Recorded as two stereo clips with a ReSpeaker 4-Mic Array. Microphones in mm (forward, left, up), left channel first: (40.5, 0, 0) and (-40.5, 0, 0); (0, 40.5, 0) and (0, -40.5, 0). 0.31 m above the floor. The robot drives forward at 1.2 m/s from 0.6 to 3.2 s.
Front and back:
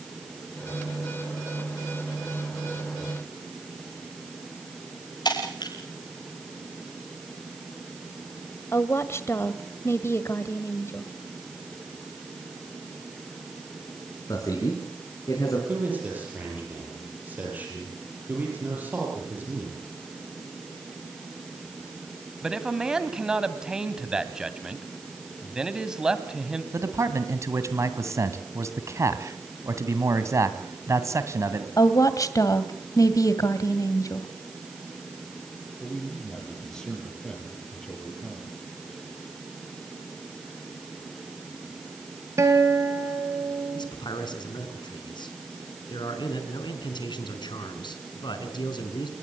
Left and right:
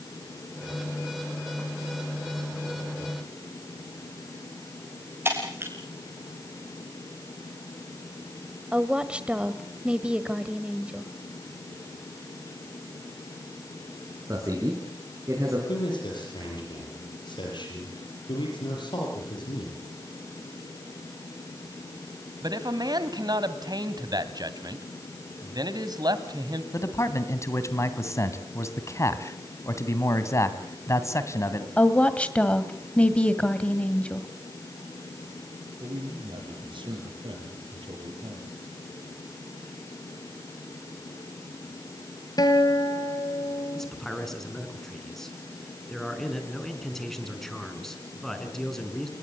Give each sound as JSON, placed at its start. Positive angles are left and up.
{"t": 5.2, "sound": "breaking glass", "azimuth_deg": -30, "distance_m": 7.0}
{"t": 8.7, "sound": "a woman speaking", "azimuth_deg": -25, "distance_m": 1.6}
{"t": 14.3, "sound": "a man speaking", "azimuth_deg": -40, "distance_m": 5.5}
{"t": 15.7, "sound": "a man speaking", "azimuth_deg": 110, "distance_m": 7.0}
{"t": 22.4, "sound": "a man speaking", "azimuth_deg": -100, "distance_m": 2.0}
{"t": 26.7, "sound": "a man speaking", "azimuth_deg": 135, "distance_m": 2.5}
{"t": 31.8, "sound": "a woman speaking", "azimuth_deg": 20, "distance_m": 2.0}
{"t": 35.8, "sound": "a man speaking", "azimuth_deg": -80, "distance_m": 9.0}
{"t": 42.4, "sound": "a guitar", "azimuth_deg": 130, "distance_m": 3.0}
{"t": 43.7, "sound": "a man speaking", "azimuth_deg": 5, "distance_m": 4.5}